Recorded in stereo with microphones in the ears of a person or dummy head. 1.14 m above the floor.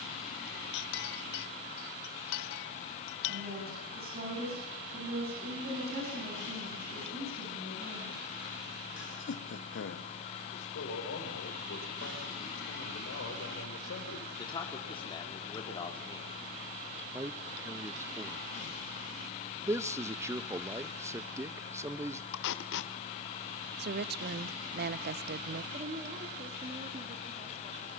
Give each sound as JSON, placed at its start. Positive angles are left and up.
{"t": 0.7, "sound": "a clink", "side_deg": 60, "distance_m": 0.7}
{"t": 3.3, "sound": "a woman speaking", "side_deg": -55, "distance_m": 9.0}
{"t": 9.0, "sound": "laughter", "side_deg": 50, "distance_m": 1.4}
{"t": 10.5, "sound": "a man speaking", "side_deg": 75, "distance_m": 4.5}
{"t": 14.4, "sound": "a man speaking", "side_deg": 15, "distance_m": 2.5}
{"t": 17.1, "sound": "a man speaking", "side_deg": -25, "distance_m": 0.7}
{"t": 22.3, "sound": "tape being pulled", "side_deg": 55, "distance_m": 1.3}
{"t": 23.8, "sound": "a woman speaking", "side_deg": -55, "distance_m": 0.6}
{"t": 25.7, "sound": "a woman speaking", "side_deg": -30, "distance_m": 2.5}